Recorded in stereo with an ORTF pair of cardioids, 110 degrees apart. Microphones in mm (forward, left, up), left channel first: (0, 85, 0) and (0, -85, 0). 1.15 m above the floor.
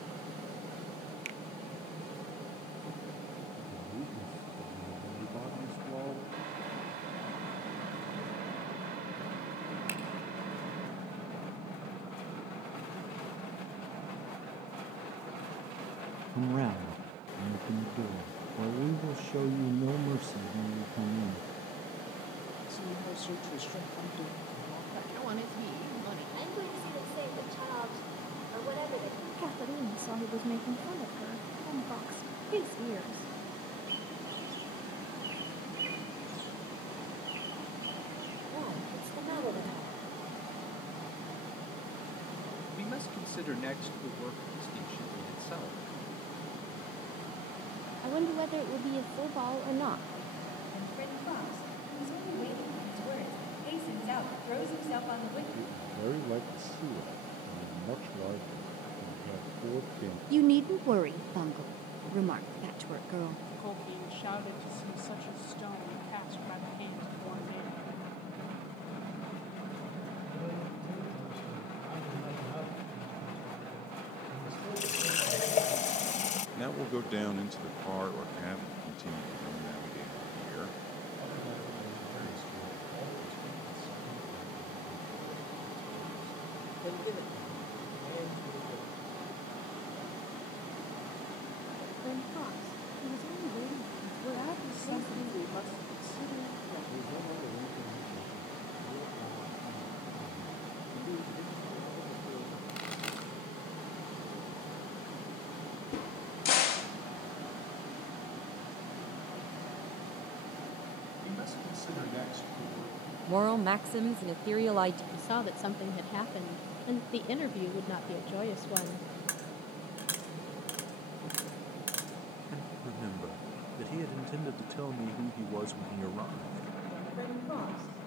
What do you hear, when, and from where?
1.2 s a finger snap: 40° right, 0.6 m
3.6 s a man speaking: 15° right, 2 m
6.3 s boiling: 60° right, 2.5 m
9.9 s a finger snap: 15° right, 4 m
16.4 s a man speaking: 45° right, 1.0 m
22.7 s a woman speaking: 35° left, 2.5 m
24.9 s a man speaking: 65° right, 1.2 m
26.4 s a woman speaking: 25° right, 5 m
29.2 s a woman speaking: 10° right, 1.3 m
33.9 s a bird: 20° right, 3 m
38.5 s a woman speaking: 35° right, 5 m
42.7 s a man speaking: 10° left, 1.9 m
48.0 s a woman speaking: 35° right, 0.6 m
50.7 s a woman speaking: 50° left, 6.5 m
55.5 s a man speaking: 50° right, 0.6 m
60.3 s a woman speaking: 55° right, 0.7 m
63.5 s a woman speaking: 30° left, 1.6 m
70.2 s a man speaking: 5° right, 7 m
74.8 s a running tap: 45° left, 0.7 m
76.6 s a man speaking: straight ahead, 0.7 m
81.2 s a man speaking: 30° right, 8.5 m
86.8 s a man speaking: 20° left, 4.5 m
91.8 s a woman speaking: 20° left, 2 m
94.3 s a woman speaking: 30° left, 3 m
96.9 s a man speaking: 55° left, 3.5 m
102.7 s a pop: 5° left, 5.5 m
105.9 s a crack: 70° left, 2.5 m
111.2 s a man speaking: 25° right, 7.5 m
113.3 s a woman speaking: 30° right, 0.7 m
115.1 s a woman speaking: 40° left, 1.0 m
118.8 s cutlery clinking: 15° right, 2.5 m
122.5 s a man speaking: 15° right, 0.9 m
126.9 s a woman speaking: 25° left, 5 m